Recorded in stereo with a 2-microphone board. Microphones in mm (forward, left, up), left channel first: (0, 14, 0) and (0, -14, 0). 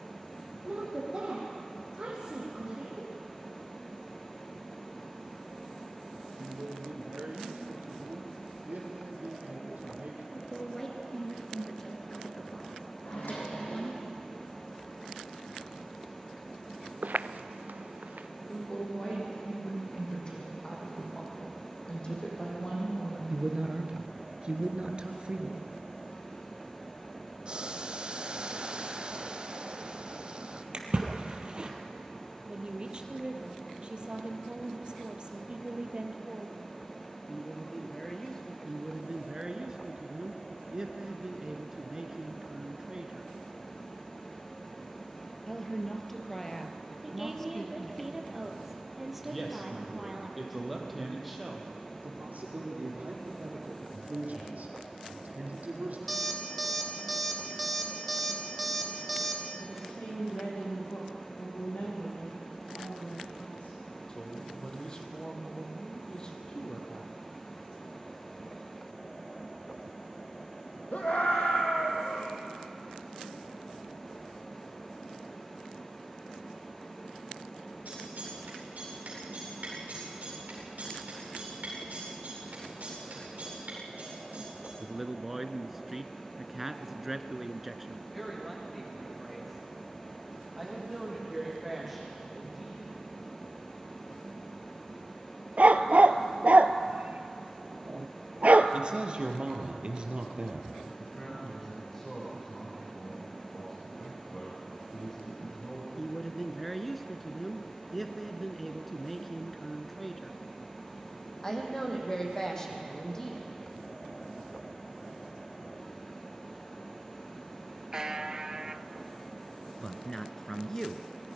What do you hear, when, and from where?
0.7 s a woman speaking: 30° right (ahead or behind), 4.5 m
6.4 s a man speaking: 70° right (ahead or behind), 4 m
10.3 s a woman speaking: 15° left (ahead or behind), 2 m
13.0 s a microwave: 75° left (ahead or behind), 5.5 m
17.0 s footsteps: 75° right (ahead or behind), 0.6 m; by 18.3 s 80° right, 1.9 m
18.5 s a woman speaking: 35° left (ahead or behind), 6.5 m
23.3 s a man speaking: 40° right (ahead or behind), 2 m
27.4 s boiling: 35° right (ahead or behind), 1.3 m
30.7 s a splash: 35° right (ahead or behind), 2 m
32.5 s a woman speaking: 30° right (ahead or behind), 2.5 m
37.3 s a man speaking: 20° left (ahead or behind), 1.9 m
38.6 s a man speaking: 25° right (ahead or behind), 1.5 m
45.5 s a woman speaking: 15° left (ahead or behind), 2 m
47.0 s a woman speaking: 10° right (ahead or behind), 3 m
49.3 s a man speaking: centre (ahead or behind), 4 m
52.0 s a man speaking: 65° right (ahead or behind), 5 m
56.1 s an alarm clock: centre (ahead or behind), 2.5 m
59.6 s a woman speaking: 65° left (ahead or behind), 8.5 m
64.1 s a man speaking: 30° left (ahead or behind), 3.5 m
70.9 s a scream: 60° left (ahead or behind), 3.5 m
77.8 s scissors: 60° right (ahead or behind), 9.5 m
84.8 s a man speaking: 5° right (ahead or behind), 1.1 m
88.1 s a woman speaking: centre (ahead or behind), 8 m
90.6 s a woman speaking: 5° right (ahead or behind), 7 m
95.6 s a dog barking: 55° right (ahead or behind), 0.8 m
98.7 s a man speaking: 40° right (ahead or behind), 2.5 m
100.9 s a man speaking: 15° left (ahead or behind), 8.5 m
106.0 s a man speaking: 5° left (ahead or behind), 1.0 m
111.4 s a woman speaking: 20° left (ahead or behind), 4 m
117.9 s a buzzer: 20° right (ahead or behind), 0.8 m
119.8 s a man speaking: 20° left (ahead or behind), 1.2 m